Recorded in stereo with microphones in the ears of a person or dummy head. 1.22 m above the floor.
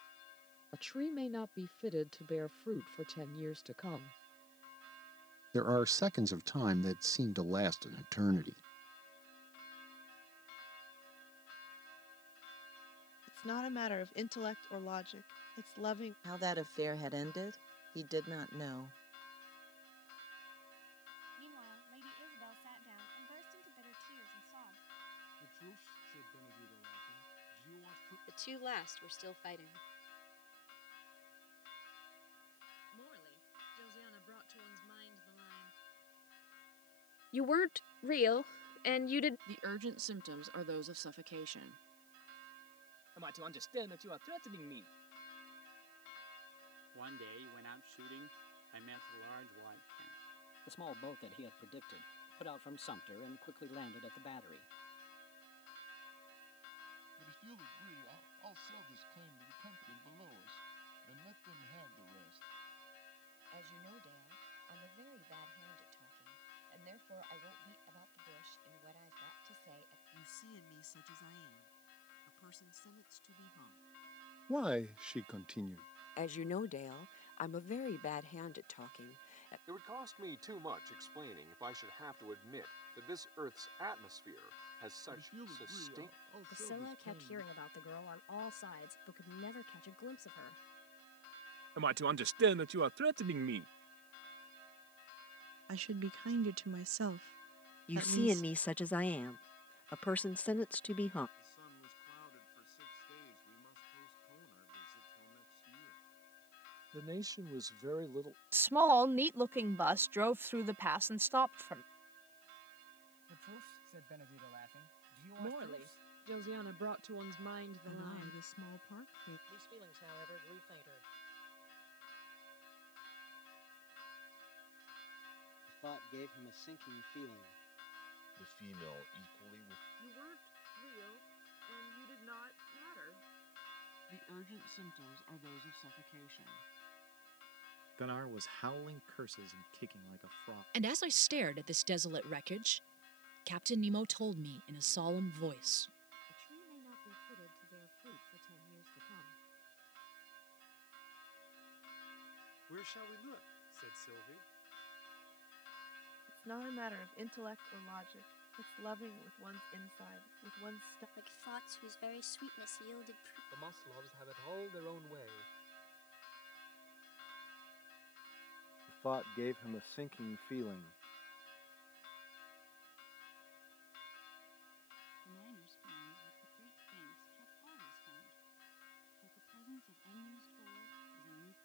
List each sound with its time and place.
0.7 s a woman speaking: 5° right (ahead or behind)
5.5 s a man speaking: 20° right (ahead or behind)
13.3 s a woman speaking: 30° left (ahead or behind)
16.2 s a woman speaking: 15° right (ahead or behind)
21.4 s a woman speaking: 35° right (ahead or behind)
25.4 s a man speaking: 40° left (ahead or behind)
28.3 s a woman speaking: 45° left (ahead or behind)
32.9 s a woman speaking: 65° left (ahead or behind)
37.3 s a woman speaking: 45° left (ahead or behind)
39.5 s a woman speaking: 85° right
43.2 s a man speaking: 25° right (ahead or behind)
46.9 s a man speaking: 70° right (ahead or behind)
50.7 s a man speaking: 40° left (ahead or behind)
57.2 s a man speaking: 35° right (ahead or behind)
63.5 s a woman speaking: 45° right (ahead or behind)
70.1 s a woman speaking: 85° left
74.5 s a man speaking: centre (ahead or behind)
76.2 s a woman speaking: 45° left (ahead or behind)
79.7 s a man speaking: 15° right (ahead or behind)
85.1 s a man speaking: 30° right (ahead or behind)
86.5 s a woman speaking: 75° left (ahead or behind)
91.8 s a man speaking: 60° right (ahead or behind)
95.7 s a woman speaking: 85° right
97.9 s a woman speaking: 10° left (ahead or behind)
101.4 s a man speaking: 65° left (ahead or behind)
106.9 s a man speaking: 15° right (ahead or behind)
108.5 s a woman speaking: 15° right (ahead or behind)
113.3 s a man speaking: 45° right (ahead or behind)
115.4 s a woman speaking: 75° right (ahead or behind)
117.8 s a woman speaking: 80° left
119.5 s a man speaking: 20° right (ahead or behind)
125.7 s a man speaking: 40° left (ahead or behind)
128.4 s a man speaking: 5° left (ahead or behind)
130.0 s a woman speaking: 10° right (ahead or behind)
134.1 s a woman speaking: 10° left (ahead or behind)
138.0 s a man speaking: 65° right (ahead or behind)
140.7 s a woman speaking: 45° right (ahead or behind)
146.3 s a woman speaking: 35° right (ahead or behind)
152.7 s a man speaking: 70° left (ahead or behind)
156.3 s a woman speaking: 10° right (ahead or behind)
161.2 s a woman speaking: 85° left
163.5 s a man speaking: 15° right (ahead or behind)
168.9 s a man speaking: 15° left (ahead or behind)
175.2 s a woman speaking: 35° left (ahead or behind)